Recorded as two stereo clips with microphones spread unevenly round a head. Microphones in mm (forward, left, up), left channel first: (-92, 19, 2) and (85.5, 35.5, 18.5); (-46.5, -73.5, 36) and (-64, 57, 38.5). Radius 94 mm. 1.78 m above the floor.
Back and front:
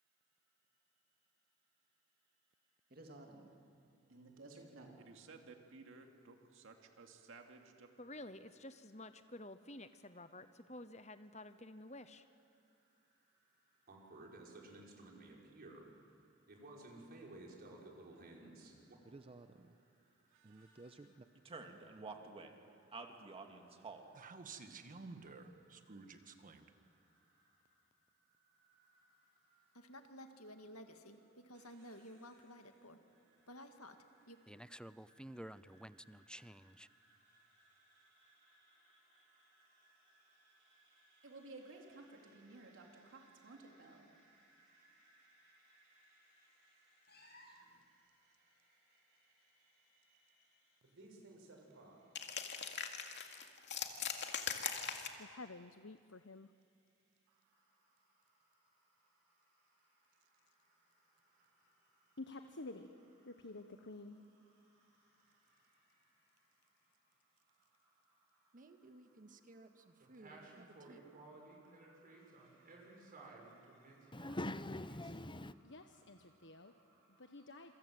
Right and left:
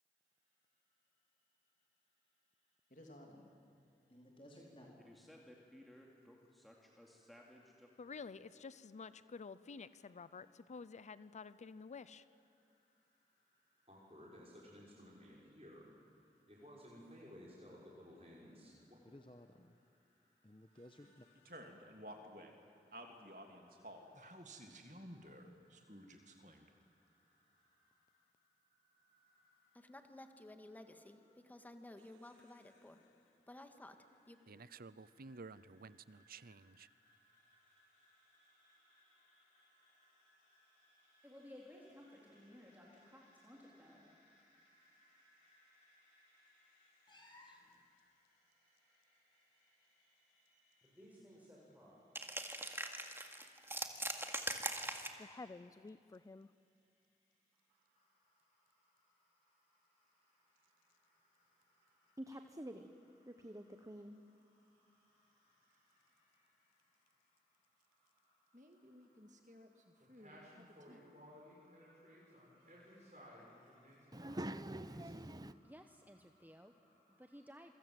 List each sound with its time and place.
2.9 s a man speaking: 40° right, 3 m; by 4.9 s 15° right, 4.5 m
5.0 s a man speaking: 10° left, 2.5 m
8.0 s a woman speaking: 115° right, 0.7 m
13.9 s a man speaking: 40° left, 5.5 m
19.1 s a man speaking: 35° right, 0.8 m
21.4 s a man speaking: 65° left, 3 m
24.1 s a man speaking: 50° left, 2 m
29.8 s a woman speaking: 160° right, 1.9 m
34.5 s a man speaking: 100° left, 0.6 m
41.2 s a woman speaking: 15° left, 4 m
47.1 s a cat meowing: 135° right, 4 m
50.8 s a man speaking: 15° left, 6.5 m
52.1 s crushing: 170° left, 1.9 m
55.2 s a woman speaking: 150° right, 0.6 m
62.2 s a woman speaking: 165° left, 1.1 m
68.5 s a woman speaking: 45° left, 2.0 m
70.0 s a man speaking: 45° left, 6.5 m
74.1 s a child speaking: 135° left, 0.6 m
75.6 s a woman speaking: 175° left, 1.0 m